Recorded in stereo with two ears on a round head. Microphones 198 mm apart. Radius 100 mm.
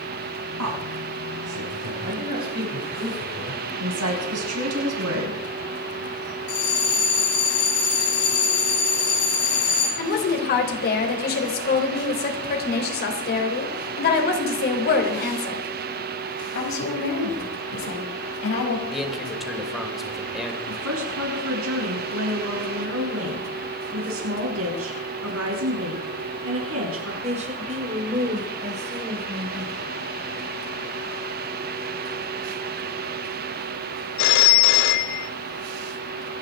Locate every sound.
0.6 s a man speaking: 75° right (ahead or behind), 6.5 m; by 1.9 s 70° right (ahead or behind), 6 m
2.0 s a man speaking: 25° right (ahead or behind), 9 m
3.8 s a woman speaking: 75° right (ahead or behind), 5.5 m
6.5 s a bell: 55° left (ahead or behind), 9 m
10.0 s a woman speaking: 50° left (ahead or behind), 3.5 m
16.6 s a woman speaking: 70° left (ahead or behind), 5.5 m
18.9 s a man speaking: centre (ahead or behind), 2.5 m
20.7 s a woman speaking: 65° right (ahead or behind), 7 m
27.2 s a woman speaking: 30° right (ahead or behind), 2.5 m
34.2 s a phone ringing: 50° left (ahead or behind), 1.1 m